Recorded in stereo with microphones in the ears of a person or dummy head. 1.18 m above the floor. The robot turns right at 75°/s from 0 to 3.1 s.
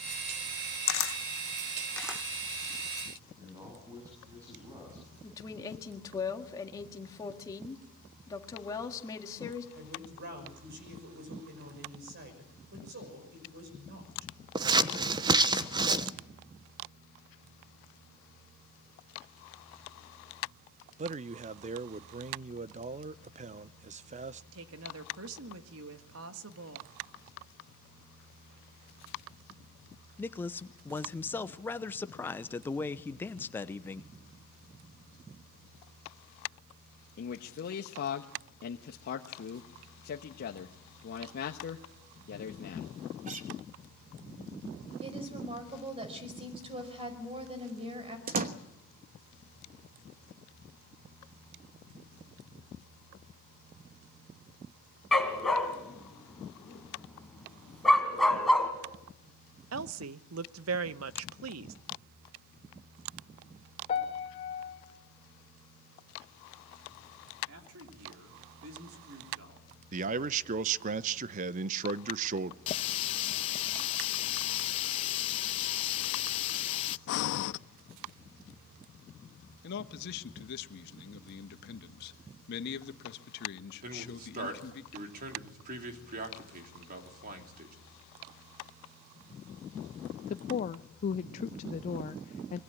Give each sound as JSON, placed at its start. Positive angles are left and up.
{"t": 0.9, "sound": "a camera shutter", "side_deg": 70, "distance_m": 1.1}
{"t": 3.4, "sound": "a man speaking", "side_deg": -20, "distance_m": 7.0}
{"t": 5.2, "sound": "a woman speaking", "side_deg": 20, "distance_m": 2.0}
{"t": 9.8, "sound": "a woman speaking", "side_deg": -60, "distance_m": 6.0}
{"t": 14.6, "sound": "scissors", "side_deg": -20, "distance_m": 0.9}
{"t": 21.0, "sound": "a man speaking", "side_deg": -35, "distance_m": 0.6}
{"t": 24.5, "sound": "a woman speaking", "side_deg": -75, "distance_m": 1.8}
{"t": 30.2, "sound": "a man speaking", "side_deg": 10, "distance_m": 0.7}
{"t": 37.2, "sound": "a man speaking", "side_deg": 50, "distance_m": 1.1}
{"t": 43.2, "sound": "a guitar", "side_deg": -35, "distance_m": 1.4}
{"t": 45.0, "sound": "a woman speaking", "side_deg": -30, "distance_m": 5.0}
{"t": 48.3, "sound": "a door slam", "side_deg": -45, "distance_m": 1.1}
{"t": 55.1, "sound": "a dog barking", "side_deg": 5, "distance_m": 3.0}
{"t": 59.7, "sound": "a woman speaking", "side_deg": -80, "distance_m": 0.7}
{"t": 63.9, "sound": "a piano", "side_deg": 35, "distance_m": 4.0}
{"t": 67.5, "sound": "a man speaking", "side_deg": -75, "distance_m": 3.0}
{"t": 69.9, "sound": "a man speaking", "side_deg": -40, "distance_m": 0.7}
{"t": 72.7, "sound": "a running tap", "side_deg": 35, "distance_m": 0.6}
{"t": 77.1, "sound": "breathing", "side_deg": 65, "distance_m": 0.7}
{"t": 79.6, "sound": "a man speaking", "side_deg": 60, "distance_m": 1.4}
{"t": 83.8, "sound": "a man speaking", "side_deg": -45, "distance_m": 3.5}
{"t": 90.3, "sound": "a woman speaking", "side_deg": 40, "distance_m": 0.6}